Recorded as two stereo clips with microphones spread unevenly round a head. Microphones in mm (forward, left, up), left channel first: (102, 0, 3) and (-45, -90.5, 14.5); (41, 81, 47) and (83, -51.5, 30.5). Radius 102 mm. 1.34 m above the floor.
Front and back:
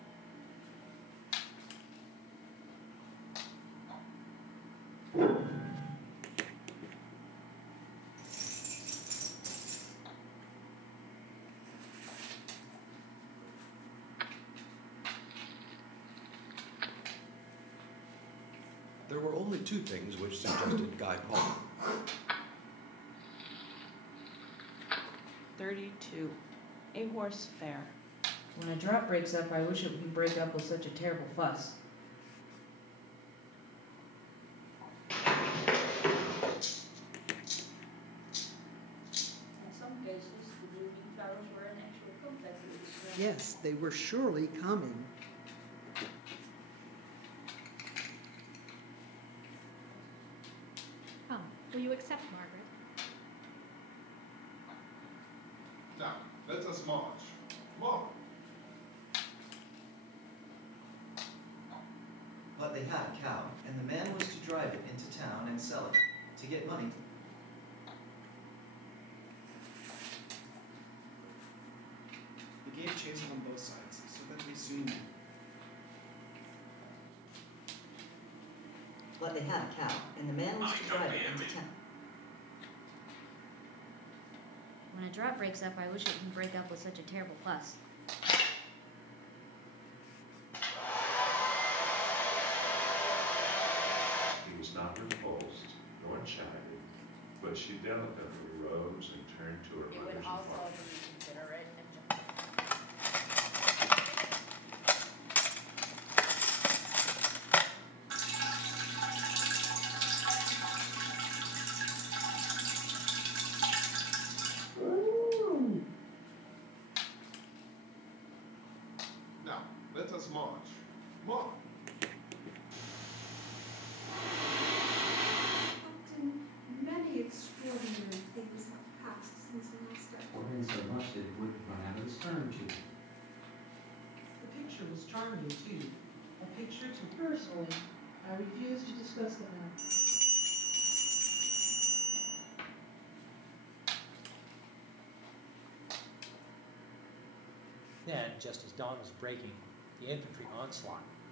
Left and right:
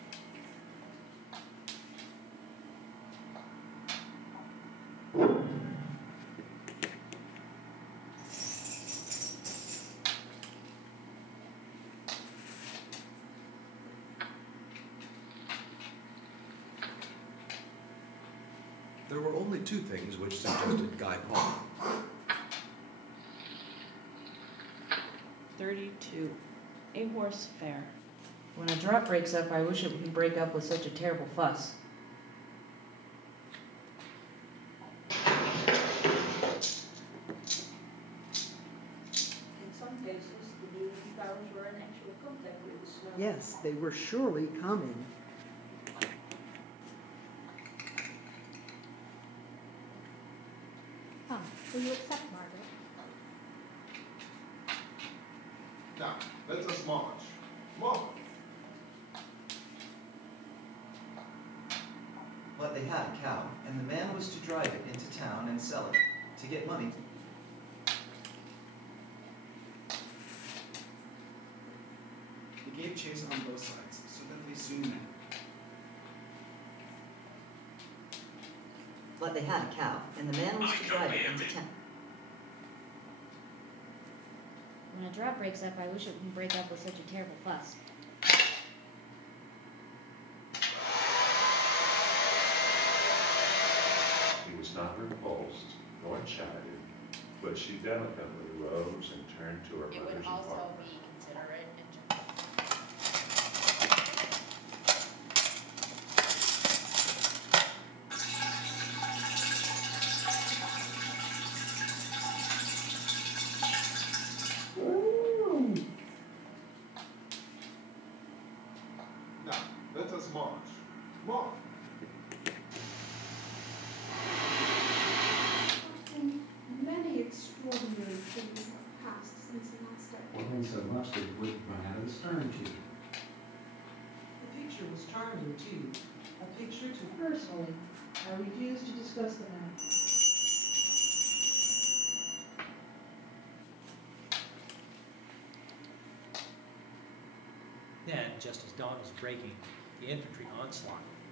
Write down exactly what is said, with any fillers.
There were only two things which suggested Guy Palmer. thirty-two. A horse fair. When a drought breaks up, I wish it wouldn't break up with such a terrible fuss. In some cases, the Lucy Towers were in actual contact with the snow. Yes, they were surely coming. Oh, will you accept, Margaret? Now, let us march. March! But they had a cow, and the man was to drive it into town and sell it, to get money. We gave chase on both sides, so that we soon met. But they had a cow, and the man was to drive it into town. When a drought breaks up, I wish it wouldn't break up with such a terrible fuss. He was not repulsed, nor chided, but she delicately rose and turned to her it mother's apartment. It would also be considerate and Now, let us march. March! Captain, many extraordinary things have passed since last I... Nothing so much that it wouldn't run out of the stern tube. The picture was charming, too. A picture to... Personally, I refuse to discuss the matter. Then, just as dawn was breaking, the infantry onslaught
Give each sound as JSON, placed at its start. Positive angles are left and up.
{"t": 5.1, "sound": "a piano", "azimuth_deg": -130, "distance_m": 4.5}
{"t": 8.2, "sound": "keys jangling", "azimuth_deg": -125, "distance_m": 1.6}
{"t": 14.2, "sound": "keys jangling", "azimuth_deg": -120, "distance_m": 0.5}
{"t": 19.1, "sound": "a man speaking", "azimuth_deg": -100, "distance_m": 1.0}
{"t": 20.4, "sound": "throat clearing", "azimuth_deg": -125, "distance_m": 5.0}
{"t": 22.3, "sound": "keys jangling", "azimuth_deg": -55, "distance_m": 1.4}
{"t": 25.6, "sound": "a woman speaking", "azimuth_deg": -55, "distance_m": 1.1}
{"t": 28.6, "sound": "a woman speaking", "azimuth_deg": -10, "distance_m": 1.3}
{"t": 35.1, "sound": "running footsteps", "azimuth_deg": 115, "distance_m": 1.5}
{"t": 36.6, "sound": "a dropped coin", "azimuth_deg": 30, "distance_m": 1.2}
{"t": 39.6, "sound": "a woman speaking", "azimuth_deg": -140, "distance_m": 3.5}
{"t": 43.2, "sound": "a woman speaking", "azimuth_deg": -170, "distance_m": 0.5}
{"t": 47.6, "sound": "a rattle", "azimuth_deg": 40, "distance_m": 1.1}
{"t": 51.3, "sound": "a woman speaking", "azimuth_deg": 175, "distance_m": 0.6}
{"t": 56.0, "sound": "a man speaking", "azimuth_deg": -150, "distance_m": 4.5}
{"t": 62.6, "sound": "a man speaking", "azimuth_deg": -135, "distance_m": 3.5}
{"t": 65.9, "sound": "a flute", "azimuth_deg": -80, "distance_m": 0.8}
{"t": 72.7, "sound": "a man speaking", "azimuth_deg": -105, "distance_m": 2.0}
{"t": 79.2, "sound": "a man speaking", "azimuth_deg": -20, "distance_m": 2.0}
{"t": 80.6, "sound": "whispering", "azimuth_deg": 140, "distance_m": 0.8}
{"t": 84.9, "sound": "a woman speaking", "azimuth_deg": -130, "distance_m": 0.8}
{"t": 88.2, "sound": "a camera shutter", "azimuth_deg": 100, "distance_m": 1.0}
{"t": 90.5, "sound": "a hair dryer", "azimuth_deg": 115, "distance_m": 0.6}
{"t": 94.4, "sound": "a man speaking", "azimuth_deg": -145, "distance_m": 4.5}
{"t": 99.9, "sound": "a woman speaking", "azimuth_deg": -45, "distance_m": 1.6}
{"t": 102.1, "sound": "cutlery clinking", "azimuth_deg": -45, "distance_m": 0.5}
{"t": 108.1, "sound": "dripping", "azimuth_deg": -170, "distance_m": 1.1}
{"t": 114.8, "sound": "a cat meowing", "azimuth_deg": -160, "distance_m": 4.0}
{"t": 119.4, "sound": "a man speaking", "azimuth_deg": -145, "distance_m": 1.4}
{"t": 122.7, "sound": "breathing", "azimuth_deg": -90, "distance_m": 2.0}
{"t": 125.8, "sound": "a woman speaking", "azimuth_deg": 175, "distance_m": 1.7}
{"t": 130.3, "sound": "a man speaking", "azimuth_deg": 150, "distance_m": 3.0}
{"t": 134.4, "sound": "a woman speaking", "azimuth_deg": -175, "distance_m": 5.0}
{"t": 137.2, "sound": "a woman speaking", "azimuth_deg": -165, "distance_m": 3.0}
{"t": 139.8, "sound": "a bell", "azimuth_deg": 165, "distance_m": 1.7}
{"t": 142.6, "sound": "a cupboard door", "azimuth_deg": 70, "distance_m": 1.0}
{"t": 148.1, "sound": "a man speaking", "azimuth_deg": -80, "distance_m": 1.1}